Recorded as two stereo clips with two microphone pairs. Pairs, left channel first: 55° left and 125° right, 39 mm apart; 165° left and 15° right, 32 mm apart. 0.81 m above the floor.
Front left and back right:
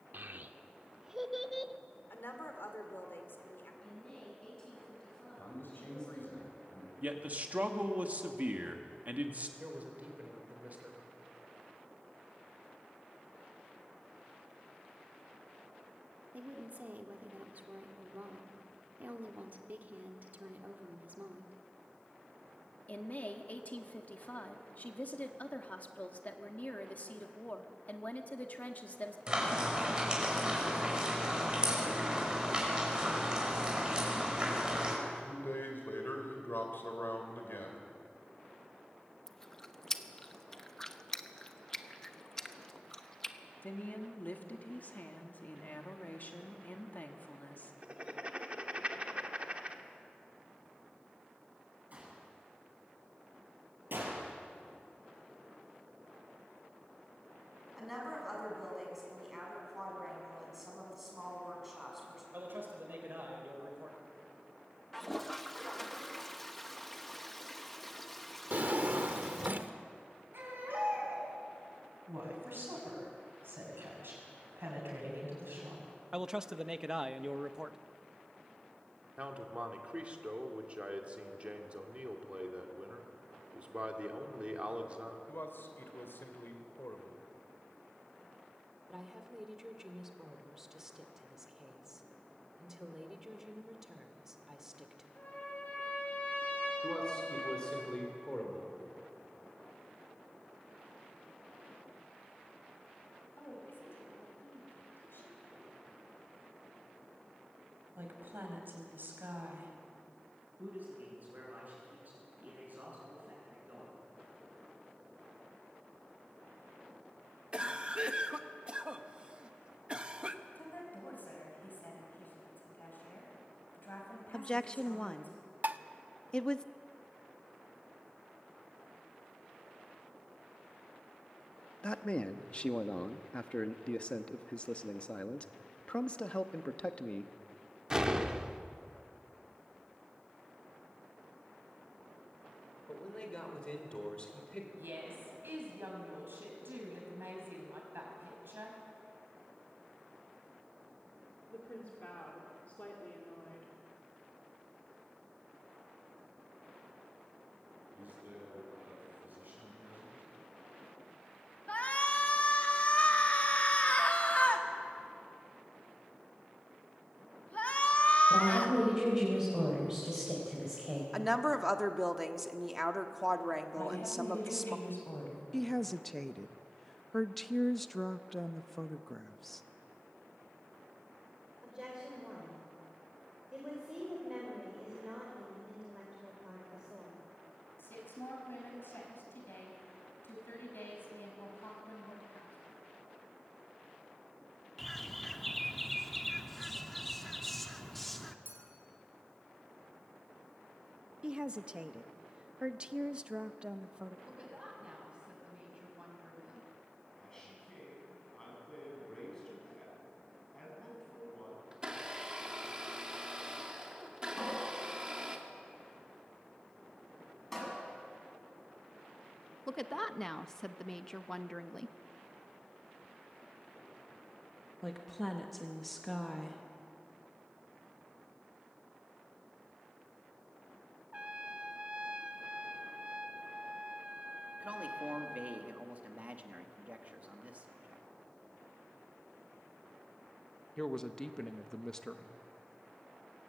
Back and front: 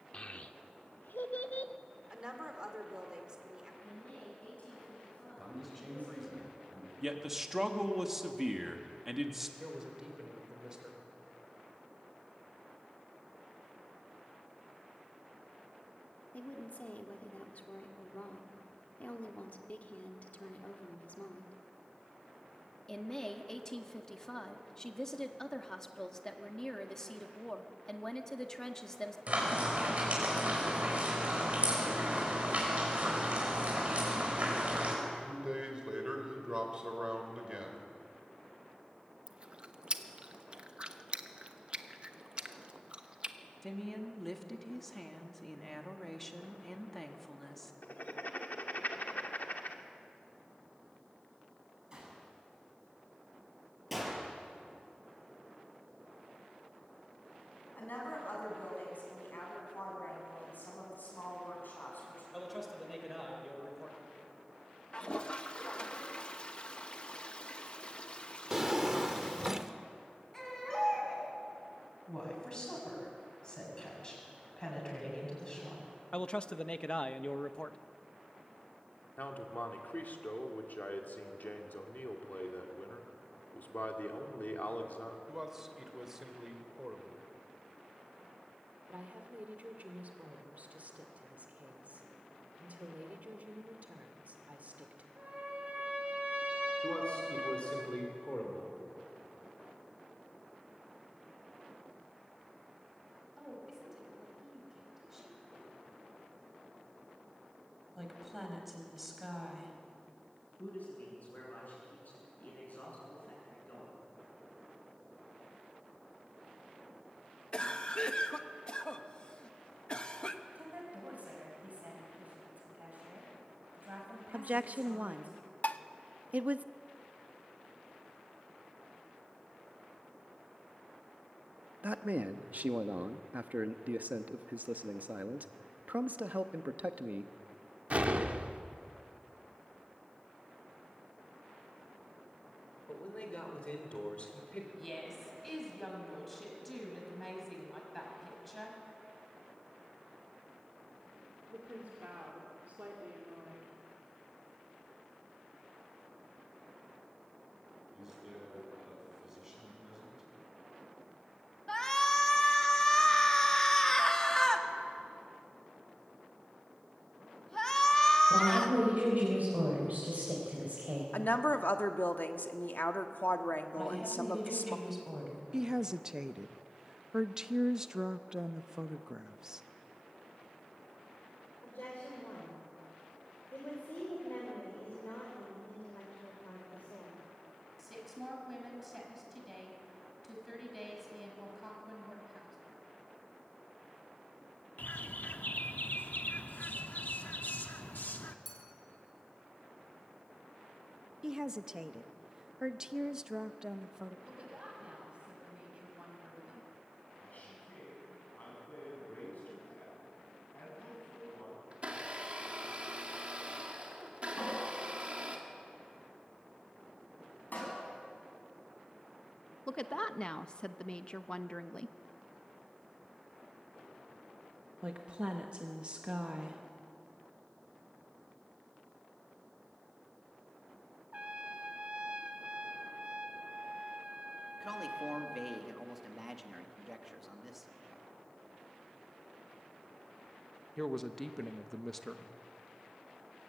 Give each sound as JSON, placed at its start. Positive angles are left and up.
{"t": 0.1, "sound": "a child speaking", "azimuth_deg": -145, "distance_m": 1.0}
{"t": 2.1, "sound": "a woman speaking", "azimuth_deg": 45, "distance_m": 2.5}
{"t": 3.8, "sound": "a woman speaking", "azimuth_deg": 125, "distance_m": 9.5}
{"t": 5.4, "sound": "a man speaking", "azimuth_deg": 75, "distance_m": 4.5}
{"t": 7.0, "sound": "a man speaking", "azimuth_deg": -90, "distance_m": 1.5}
{"t": 9.6, "sound": "a man speaking", "azimuth_deg": -85, "distance_m": 3.5}
{"t": 16.3, "sound": "a woman speaking", "azimuth_deg": -160, "distance_m": 1.7}
{"t": 22.9, "sound": "a woman speaking", "azimuth_deg": 90, "distance_m": 1.5}
{"t": 29.3, "sound": "frying", "azimuth_deg": -60, "distance_m": 5.0}
{"t": 35.0, "sound": "a man speaking", "azimuth_deg": 45, "distance_m": 3.5}
{"t": 39.3, "sound": "chewing", "azimuth_deg": -10, "distance_m": 1.0}
{"t": 43.6, "sound": "a woman speaking", "azimuth_deg": 80, "distance_m": 1.7}
{"t": 47.8, "sound": "writing", "azimuth_deg": 180, "distance_m": 1.3}
{"t": 51.9, "sound": "a gunshot", "azimuth_deg": -80, "distance_m": 8.0}
{"t": 53.9, "sound": "a gunshot", "azimuth_deg": -105, "distance_m": 4.5}
{"t": 57.8, "sound": "a woman speaking", "azimuth_deg": 150, "distance_m": 7.0}
{"t": 62.3, "sound": "a man speaking", "azimuth_deg": -105, "distance_m": 4.0}
{"t": 64.9, "sound": "a toilet flushing", "azimuth_deg": 135, "distance_m": 1.1}
{"t": 68.5, "sound": "a drawer", "azimuth_deg": -90, "distance_m": 1.1}
{"t": 70.3, "sound": "a baby crying", "azimuth_deg": -120, "distance_m": 6.5}
{"t": 72.1, "sound": "a woman speaking", "azimuth_deg": -135, "distance_m": 7.0}
{"t": 76.1, "sound": "a man speaking", "azimuth_deg": -175, "distance_m": 0.6}
{"t": 79.2, "sound": "a man speaking", "azimuth_deg": 180, "distance_m": 2.0}
{"t": 85.3, "sound": "a man speaking", "azimuth_deg": 60, "distance_m": 2.5}
{"t": 88.9, "sound": "a woman speaking", "azimuth_deg": -50, "distance_m": 2.0}
{"t": 95.2, "sound": "a trumpet", "azimuth_deg": 15, "distance_m": 6.5}
{"t": 96.8, "sound": "a man speaking", "azimuth_deg": 115, "distance_m": 3.5}
{"t": 103.4, "sound": "a woman speaking", "azimuth_deg": 65, "distance_m": 4.5}
{"t": 108.0, "sound": "a woman speaking", "azimuth_deg": -100, "distance_m": 4.0}
{"t": 110.6, "sound": "a man speaking", "azimuth_deg": -165, "distance_m": 10.0}
{"t": 117.5, "sound": "a cough", "azimuth_deg": -160, "distance_m": 1.2}
{"t": 120.5, "sound": "a woman speaking", "azimuth_deg": 20, "distance_m": 5.5}
{"t": 124.3, "sound": "a woman speaking", "azimuth_deg": -10, "distance_m": 0.7}
{"t": 125.6, "sound": "dishes clattering", "azimuth_deg": -165, "distance_m": 0.6}
{"t": 131.8, "sound": "a man speaking", "azimuth_deg": 0, "distance_m": 0.8}
{"t": 137.9, "sound": "an explosion", "azimuth_deg": -55, "distance_m": 1.0}
{"t": 142.9, "sound": "a man speaking", "azimuth_deg": 115, "distance_m": 3.5}
{"t": 144.8, "sound": "a woman speaking", "azimuth_deg": -110, "distance_m": 5.5}
{"t": 151.5, "sound": "a woman speaking", "azimuth_deg": 10, "distance_m": 2.5}
{"t": 157.9, "sound": "a man speaking", "azimuth_deg": -90, "distance_m": 7.0}
{"t": 161.7, "sound": "a shout", "azimuth_deg": 95, "distance_m": 1.9}
{"t": 168.3, "sound": "a woman speaking", "azimuth_deg": -50, "distance_m": 4.0}
{"t": 171.1, "sound": "a woman speaking", "azimuth_deg": 155, "distance_m": 1.2}
{"t": 173.8, "sound": "a woman speaking", "azimuth_deg": 70, "distance_m": 4.5}
{"t": 175.5, "sound": "a woman speaking", "azimuth_deg": -25, "distance_m": 0.5}
{"t": 181.6, "sound": "a woman speaking", "azimuth_deg": 165, "distance_m": 3.5}
{"t": 187.8, "sound": "a woman speaking", "azimuth_deg": 70, "distance_m": 5.5}
{"t": 194.8, "sound": "a bird", "azimuth_deg": 140, "distance_m": 0.9}
{"t": 198.4, "sound": "a clink", "azimuth_deg": -110, "distance_m": 4.0}
{"t": 201.2, "sound": "a woman speaking", "azimuth_deg": -75, "distance_m": 0.7}
{"t": 204.3, "sound": "a woman speaking", "azimuth_deg": -65, "distance_m": 6.5}
{"t": 207.2, "sound": "a man speaking", "azimuth_deg": 130, "distance_m": 7.5}
{"t": 211.7, "sound": "a blender", "azimuth_deg": -60, "distance_m": 2.0}
{"t": 214.4, "sound": "a cupboard door", "azimuth_deg": 135, "distance_m": 7.5}
{"t": 219.7, "sound": "a woman speaking", "azimuth_deg": 125, "distance_m": 0.7}
{"t": 224.8, "sound": "a woman speaking", "azimuth_deg": -35, "distance_m": 1.2}
{"t": 231.1, "sound": "a trumpet", "azimuth_deg": -65, "distance_m": 0.9}
{"t": 234.6, "sound": "a man speaking", "azimuth_deg": -95, "distance_m": 1.6}
{"t": 240.8, "sound": "a man speaking", "azimuth_deg": 90, "distance_m": 0.9}